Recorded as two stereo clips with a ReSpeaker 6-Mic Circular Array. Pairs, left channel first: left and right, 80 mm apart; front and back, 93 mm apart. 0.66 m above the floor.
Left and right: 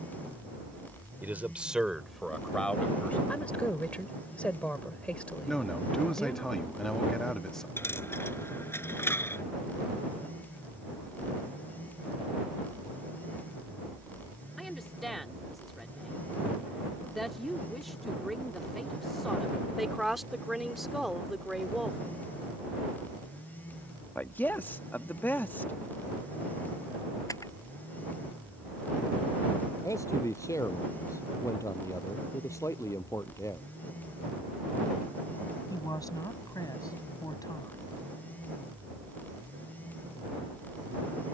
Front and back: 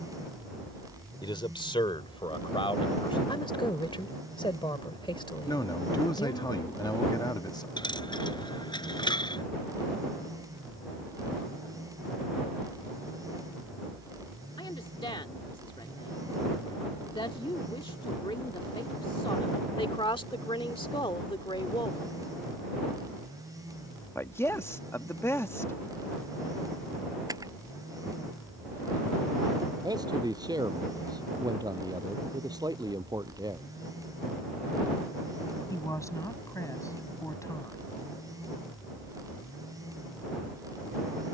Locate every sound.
1.2 s a man speaking: 25° right; by 3.2 s 20° left
3.3 s a woman speaking: 15° left
5.5 s a man speaking: 10° left
7.8 s a dropped coin: 30° left
14.6 s a woman speaking: straight ahead
19.8 s a woman speaking: 5° right
24.1 s a woman speaking: 40° left
27.3 s a camera shutter: 130° left
29.8 s a man speaking: 135° left
35.7 s a woman speaking: 55° left